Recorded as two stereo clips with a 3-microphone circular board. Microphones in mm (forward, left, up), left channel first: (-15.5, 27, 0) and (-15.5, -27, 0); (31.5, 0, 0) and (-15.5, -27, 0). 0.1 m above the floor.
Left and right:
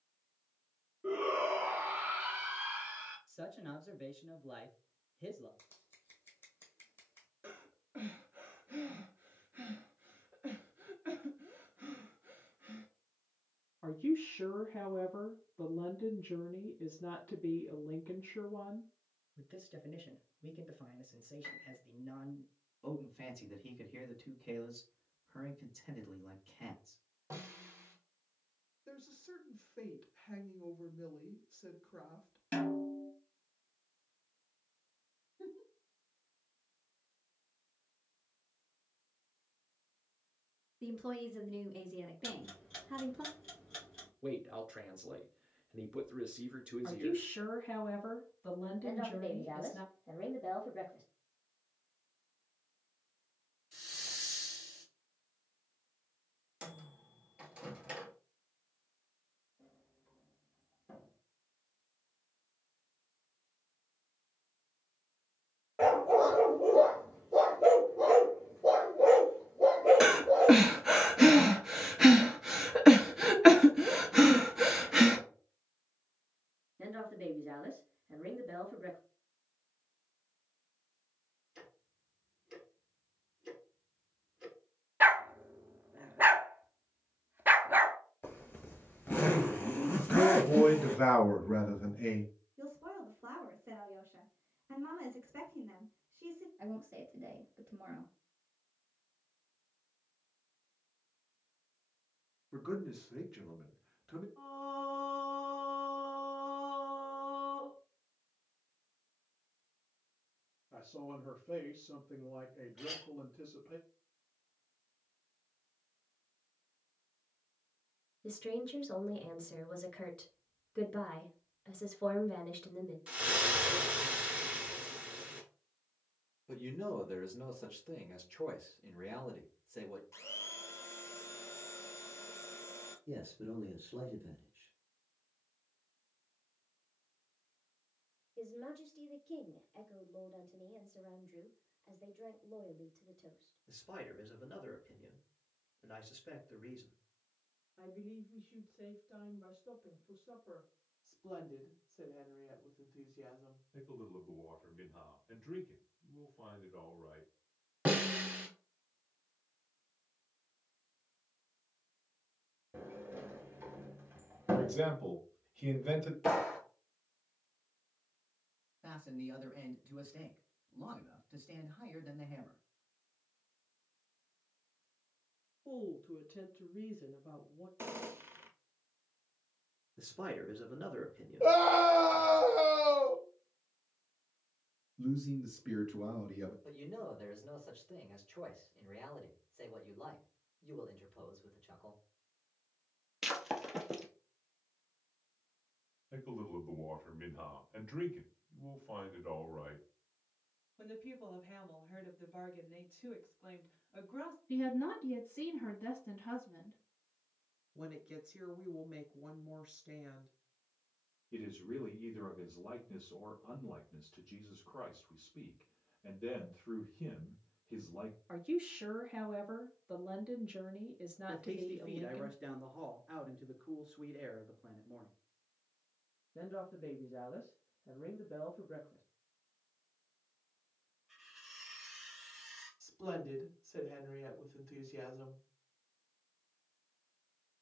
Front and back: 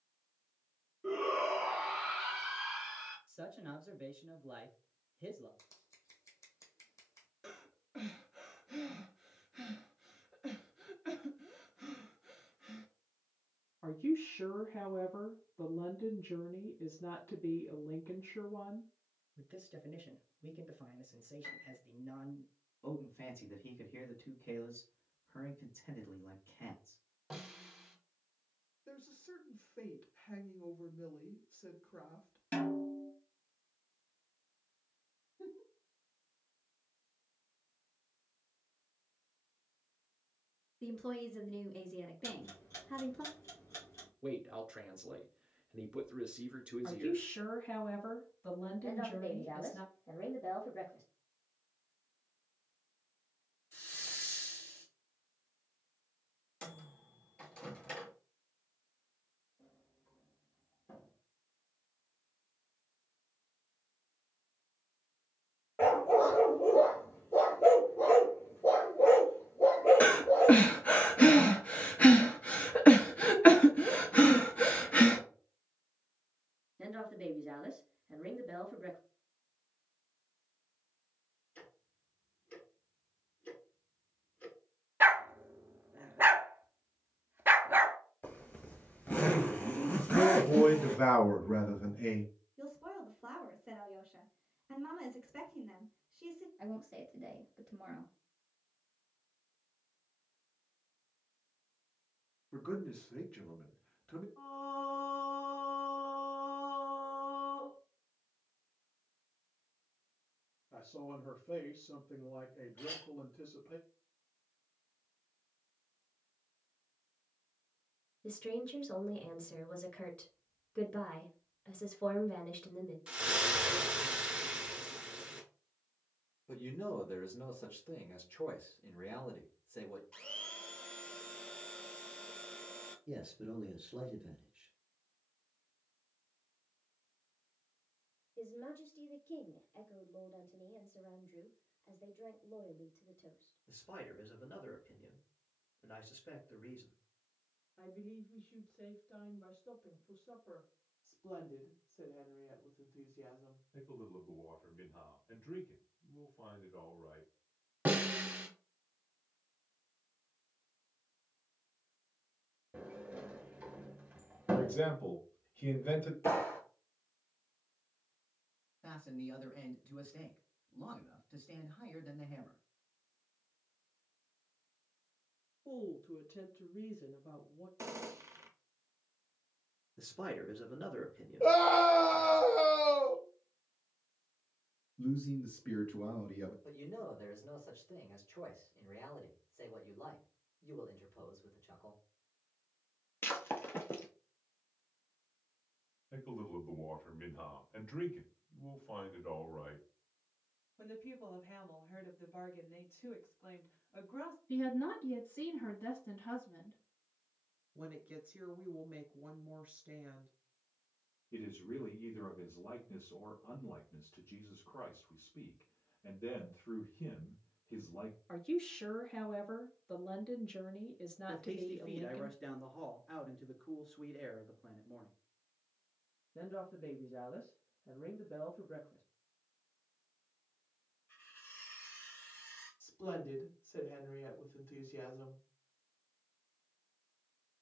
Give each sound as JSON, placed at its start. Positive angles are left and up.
{"t": 1.0, "sound": "a shout", "azimuth_deg": -50, "distance_m": 1.2}
{"t": 3.3, "sound": "a man speaking", "azimuth_deg": -170, "distance_m": 1.1}
{"t": 5.6, "sound": "scissors", "azimuth_deg": 45, "distance_m": 1.3}
{"t": 7.4, "sound": "breathing", "azimuth_deg": -65, "distance_m": 0.9}
{"t": 13.8, "sound": "a woman speaking", "azimuth_deg": 40, "distance_m": 2.5}
{"t": 19.4, "sound": "a man speaking", "azimuth_deg": -135, "distance_m": 1.2}
{"t": 21.4, "sound": "a piano", "azimuth_deg": 25, "distance_m": 3.0}
{"t": 22.8, "sound": "a man speaking", "azimuth_deg": 5, "distance_m": 3.0}
{"t": 27.3, "sound": "a snare drum", "azimuth_deg": -60, "distance_m": 1.6}
{"t": 28.9, "sound": "a woman speaking", "azimuth_deg": 30, "distance_m": 1.5}
{"t": 32.5, "sound": "a snare drum", "azimuth_deg": 45, "distance_m": 2.0}
{"t": 35.4, "sound": "a giggle", "azimuth_deg": 20, "distance_m": 2.0}
{"t": 40.8, "sound": "a woman speaking", "azimuth_deg": -25, "distance_m": 1.5}
{"t": 42.2, "sound": "ticking", "azimuth_deg": 15, "distance_m": 2.0}
{"t": 44.2, "sound": "a man speaking", "azimuth_deg": -125, "distance_m": 1.1}
{"t": 46.8, "sound": "a woman speaking", "azimuth_deg": 45, "distance_m": 2.0}
{"t": 48.8, "sound": "a woman speaking", "azimuth_deg": 30, "distance_m": 2.5}
{"t": 53.7, "sound": "a hiss", "azimuth_deg": 10, "distance_m": 2.5}
{"t": 56.6, "sound": "a microwave", "azimuth_deg": -30, "distance_m": 1.3}
{"t": 59.6, "sound": "a sliding door", "azimuth_deg": 30, "distance_m": 2.5}
{"t": 65.8, "sound": "a dog barking", "azimuth_deg": -10, "distance_m": 1.8}
{"t": 70.0, "sound": "breathing", "azimuth_deg": -10, "distance_m": 0.8}
{"t": 76.8, "sound": "a woman speaking", "azimuth_deg": -90, "distance_m": 1.7}
{"t": 81.5, "sound": "ticking", "azimuth_deg": -10, "distance_m": 2.0}
{"t": 85.0, "sound": "a dog barking", "azimuth_deg": -125, "distance_m": 0.5}
{"t": 88.2, "sound": "a zipper", "azimuth_deg": 60, "distance_m": 1.2}
{"t": 90.0, "sound": "a man speaking", "azimuth_deg": 50, "distance_m": 1.6}
{"t": 92.6, "sound": "a woman speaking", "azimuth_deg": -65, "distance_m": 1.6}
{"t": 96.6, "sound": "a woman speaking", "azimuth_deg": -65, "distance_m": 1.4}
{"t": 102.5, "sound": "a man speaking", "azimuth_deg": -10, "distance_m": 1.5}
{"t": 104.4, "sound": "singing", "azimuth_deg": 20, "distance_m": 2.5}
{"t": 110.7, "sound": "a man speaking", "azimuth_deg": 35, "distance_m": 2.0}
{"t": 112.8, "sound": "a clink", "azimuth_deg": 0, "distance_m": 1.5}
{"t": 118.2, "sound": "a woman speaking", "azimuth_deg": 50, "distance_m": 1.3}
{"t": 123.1, "sound": "a splash", "azimuth_deg": -115, "distance_m": 1.0}
{"t": 126.5, "sound": "a man speaking", "azimuth_deg": 25, "distance_m": 1.9}
{"t": 130.1, "sound": "a blender", "azimuth_deg": 90, "distance_m": 0.5}
{"t": 133.1, "sound": "a man speaking", "azimuth_deg": -85, "distance_m": 1.8}
{"t": 138.4, "sound": "a woman speaking", "azimuth_deg": 10, "distance_m": 2.5}
{"t": 143.7, "sound": "a man speaking", "azimuth_deg": 25, "distance_m": 2.5}
{"t": 147.8, "sound": "a woman speaking", "azimuth_deg": -20, "distance_m": 2.0}
{"t": 151.0, "sound": "a woman speaking", "azimuth_deg": 15, "distance_m": 3.0}
{"t": 153.7, "sound": "a man speaking", "azimuth_deg": 10, "distance_m": 2.5}
{"t": 157.8, "sound": "a snare drum", "azimuth_deg": -130, "distance_m": 1.2}
{"t": 162.7, "sound": "a sliding door", "azimuth_deg": -100, "distance_m": 1.0}
{"t": 164.5, "sound": "a man speaking", "azimuth_deg": -10, "distance_m": 2.0}
{"t": 166.2, "sound": "a clap", "azimuth_deg": 15, "distance_m": 2.5}
{"t": 168.8, "sound": "a man speaking", "azimuth_deg": -25, "distance_m": 2.0}
{"t": 175.7, "sound": "a woman speaking", "azimuth_deg": 35, "distance_m": 1.9}
{"t": 177.8, "sound": "a gunshot", "azimuth_deg": -130, "distance_m": 0.6}
{"t": 180.0, "sound": "a man speaking", "azimuth_deg": -35, "distance_m": 1.1}
{"t": 181.4, "sound": "a scream", "azimuth_deg": -30, "distance_m": 1.7}
{"t": 185.0, "sound": "a man speaking", "azimuth_deg": -10, "distance_m": 2.0}
{"t": 186.6, "sound": "a man speaking", "azimuth_deg": 15, "distance_m": 3.0}
{"t": 193.2, "sound": "breaking glass", "azimuth_deg": -5, "distance_m": 0.8}
{"t": 196.1, "sound": "a man speaking", "azimuth_deg": -25, "distance_m": 1.8}
{"t": 200.8, "sound": "a woman speaking", "azimuth_deg": 35, "distance_m": 3.0}
{"t": 204.5, "sound": "a woman speaking", "azimuth_deg": 45, "distance_m": 2.0}
{"t": 207.8, "sound": "a woman speaking", "azimuth_deg": -155, "distance_m": 1.2}
{"t": 211.3, "sound": "a man speaking", "azimuth_deg": 15, "distance_m": 3.0}
{"t": 218.3, "sound": "a woman speaking", "azimuth_deg": -35, "distance_m": 1.3}
{"t": 221.3, "sound": "a man speaking", "azimuth_deg": -35, "distance_m": 1.1}
{"t": 226.3, "sound": "a woman speaking", "azimuth_deg": 55, "distance_m": 1.9}
{"t": 231.1, "sound": "cutlery clinking", "azimuth_deg": -5, "distance_m": 1.6}
{"t": 232.8, "sound": "a woman speaking", "azimuth_deg": 20, "distance_m": 2.5}